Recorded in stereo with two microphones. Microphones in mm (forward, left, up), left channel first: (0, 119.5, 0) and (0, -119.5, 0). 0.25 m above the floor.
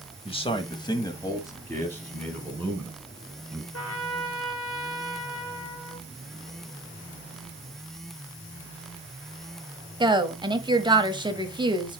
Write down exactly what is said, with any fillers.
Besides, the thing that holds the gas is made of aluminum. Go, and if your daughter should refuse,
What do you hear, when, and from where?
0.2 s a man speaking: 25° left (ahead or behind), 1.3 m; by 3.6 s centre (ahead or behind), 2.5 m
3.7 s a trumpet: 75° left (ahead or behind), 4 m
10.0 s a woman speaking: 20° right (ahead or behind), 1.1 m